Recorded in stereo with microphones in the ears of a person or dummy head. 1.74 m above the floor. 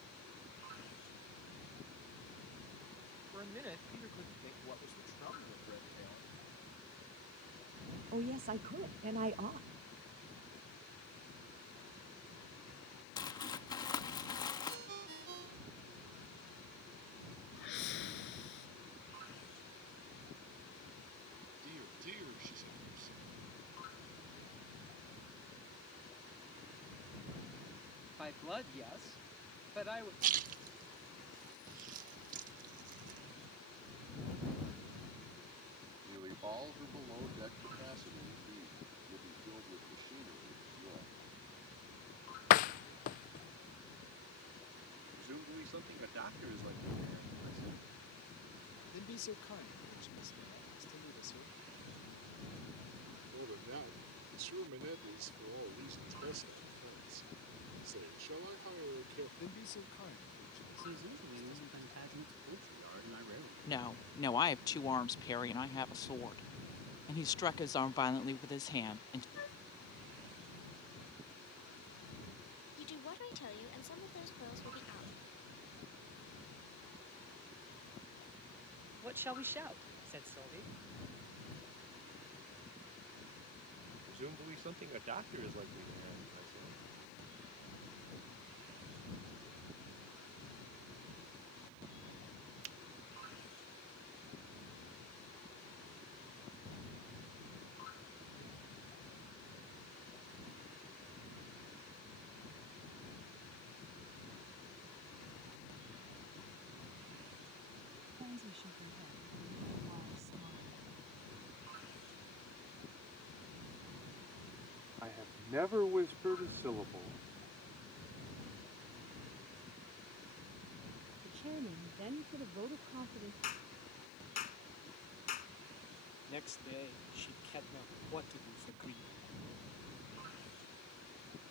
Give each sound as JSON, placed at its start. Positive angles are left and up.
{"t": 3.3, "sound": "a man speaking", "side_deg": -20}
{"t": 8.1, "sound": "a woman speaking", "side_deg": -40}
{"t": 13.2, "sound": "crumpling", "side_deg": 20}
{"t": 14.7, "sound": "a ringtone", "side_deg": -55}
{"t": 17.6, "sound": "a whoosh", "side_deg": 65}
{"t": 21.6, "sound": "a man speaking", "side_deg": -45}
{"t": 28.2, "sound": "a woman speaking", "side_deg": 0}
{"t": 30.2, "sound": "a splash", "side_deg": -50}
{"t": 36.0, "sound": "a man speaking", "side_deg": -25}
{"t": 42.5, "sound": "a door slam", "side_deg": 45}
{"t": 45.2, "sound": "a man speaking", "side_deg": -65}
{"t": 48.9, "sound": "a man speaking", "side_deg": 85}
{"t": 53.3, "sound": "a man speaking", "side_deg": -75}
{"t": 59.4, "sound": "a man speaking", "side_deg": 55}
{"t": 60.8, "sound": "a man speaking", "side_deg": -75}
{"t": 63.7, "sound": "a woman speaking", "side_deg": 25}
{"t": 69.3, "sound": "a flute", "side_deg": 70}
{"t": 72.8, "sound": "a woman speaking", "side_deg": 65}
{"t": 79.0, "sound": "a man speaking", "side_deg": -15}
{"t": 84.1, "sound": "a man speaking", "side_deg": -35}
{"t": 92.6, "sound": "a finger snap", "side_deg": -70}
{"t": 108.2, "sound": "a woman speaking", "side_deg": -30}
{"t": 115.0, "sound": "a man speaking", "side_deg": -15}
{"t": 121.2, "sound": "a woman speaking", "side_deg": -25}
{"t": 123.4, "sound": "a clap", "side_deg": 45}
{"t": 126.3, "sound": "a man speaking", "side_deg": 30}